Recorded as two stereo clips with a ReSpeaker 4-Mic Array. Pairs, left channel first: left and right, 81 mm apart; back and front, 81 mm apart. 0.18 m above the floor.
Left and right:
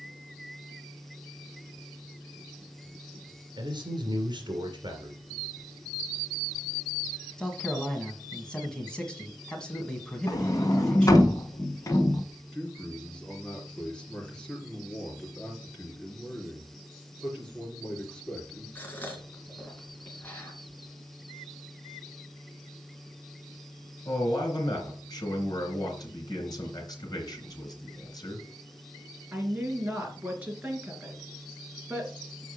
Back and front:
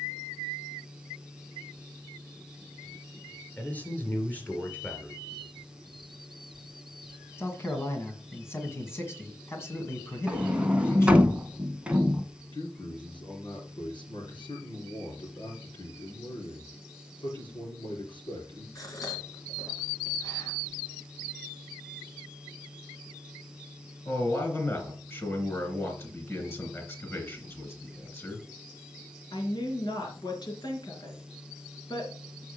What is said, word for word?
Edison's new storage battery. South Carolina, in seventeen sixty, absolutely prohibited. Two cruises on that place mark a certain want of aptitude in learning, such as one might expect in Oh, I have a map showing where I want to begin some excavations, was the answer. I knew not what to think of it, but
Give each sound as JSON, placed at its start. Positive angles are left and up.
{"t": 3.6, "sound": "a man speaking", "azimuth_deg": -110, "distance_m": 2.5}
{"t": 7.4, "sound": "a man speaking", "azimuth_deg": 160, "distance_m": 1.8}
{"t": 10.3, "sound": "a sliding door", "azimuth_deg": 70, "distance_m": 1.0}
{"t": 12.5, "sound": "a man speaking", "azimuth_deg": 175, "distance_m": 3.5}
{"t": 18.8, "sound": "a gasp", "azimuth_deg": 155, "distance_m": 2.5}
{"t": 24.1, "sound": "a man speaking", "azimuth_deg": 125, "distance_m": 3.0}
{"t": 29.3, "sound": "a woman speaking", "azimuth_deg": -160, "distance_m": 2.5}